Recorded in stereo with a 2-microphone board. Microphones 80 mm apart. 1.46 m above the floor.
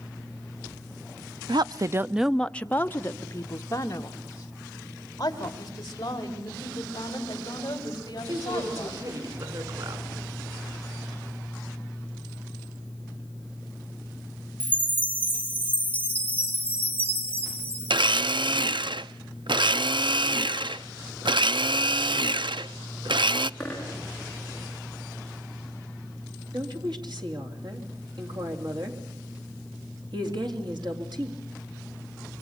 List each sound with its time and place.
1.5 s a woman speaking: 65° right (ahead or behind), 0.6 m; by 9.0 s 45° left (ahead or behind), 6.5 m
8.2 s a woman speaking: 60° right (ahead or behind), 5 m
14.6 s a chime: 20° left (ahead or behind), 1.6 m
17.9 s a blender: 80° right, 0.5 m
23.6 s a dropped coin: 5° left (ahead or behind), 5.5 m
26.5 s a woman speaking: 65° right (ahead or behind), 3.5 m